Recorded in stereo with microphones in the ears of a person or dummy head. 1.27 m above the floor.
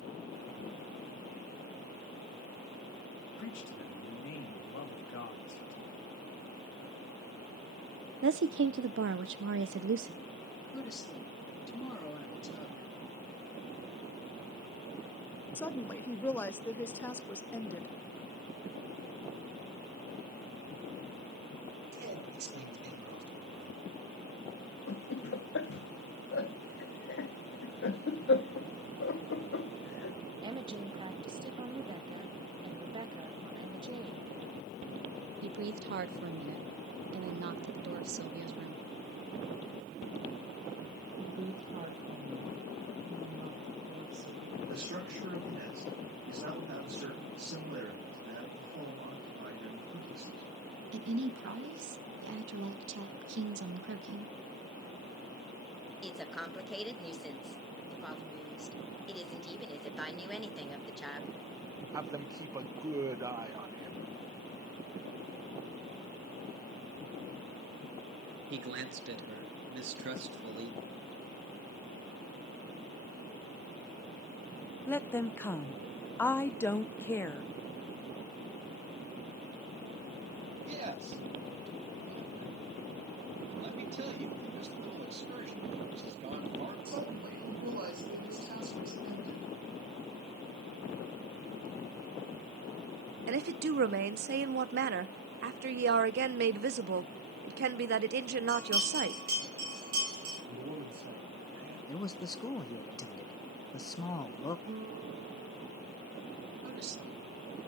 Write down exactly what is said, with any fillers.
Preach to them in the name and love of God, said he. Thus he came to the bar which Marius had loosened. Go to sleep. Tomorrow I will tell you. Suddenly he realized that his task was ended. Ted explained to him. Imogen practiced it on Rebecca, and Rebecca on Emma Jane. He breathed hard for a minute, and then knocked at the door of Sylvia's room. He breathed hard for a minute, and then knocked at the door of Sylvia's room. The structure of the nest is not without a certain similarity to that of the home occupied during the cooking season. At any price, I'd like to have kings on the croquet. It's a complicated nuisance, the father mused. It isn't even as if I knew anything of the child. Have them keep a good eye on him. He glanced at her mistrustfully. Let them come. I don't care. Yes. Let me tell you, this little excursion of yours has gone far. Suddenly, he realized that his task was ended. And if it do remain, say in what manner, after ye are again made visible, it can be that it injure not your sight. The woman said, it was the school you attended, the small book. Go to sleep.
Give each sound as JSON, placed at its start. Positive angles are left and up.
{"t": 3.4, "sound": "a man speaking", "side_deg": 70, "distance_m": 2.5}
{"t": 8.2, "sound": "a woman speaking", "side_deg": -65, "distance_m": 0.5}
{"t": 10.7, "sound": "a woman speaking", "side_deg": 15, "distance_m": 3.0}
{"t": 15.6, "sound": "a woman speaking", "side_deg": 10, "distance_m": 0.6}
{"t": 21.9, "sound": "a man speaking", "side_deg": -65, "distance_m": 4.5}
{"t": 24.9, "sound": "laughter", "side_deg": 55, "distance_m": 0.6}
{"t": 30.4, "sound": "a woman speaking", "side_deg": -20, "distance_m": 0.6}
{"t": 35.4, "sound": "a woman speaking", "side_deg": -65, "distance_m": 0.7}
{"t": 41.2, "sound": "a woman speaking", "side_deg": -35, "distance_m": 1.5}
{"t": 44.7, "sound": "a man speaking", "side_deg": -45, "distance_m": 10.0}
{"t": 50.9, "sound": "a woman speaking", "side_deg": -70, "distance_m": 1.2}
{"t": 56.0, "sound": "a woman speaking", "side_deg": -5, "distance_m": 1.6}
{"t": 61.9, "sound": "a man speaking", "side_deg": -15, "distance_m": 0.8}
{"t": 68.5, "sound": "a man speaking", "side_deg": -70, "distance_m": 1.4}
{"t": 74.9, "sound": "a woman speaking", "side_deg": 15, "distance_m": 0.6}
{"t": 80.6, "sound": "a man speaking", "side_deg": -45, "distance_m": 2.5}
{"t": 86.8, "sound": "a woman speaking", "side_deg": -45, "distance_m": 7.5}
{"t": 93.3, "sound": "a woman speaking", "side_deg": -50, "distance_m": 0.6}
{"t": 98.5, "sound": "a bell", "side_deg": -45, "distance_m": 9.0}
{"t": 100.5, "sound": "a man speaking", "side_deg": -45, "distance_m": 3.0}
{"t": 101.9, "sound": "a man speaking", "side_deg": 20, "distance_m": 0.7}
{"t": 104.7, "sound": "a guitar", "side_deg": -35, "distance_m": 1.6}
{"t": 106.6, "sound": "a woman speaking", "side_deg": -65, "distance_m": 3.0}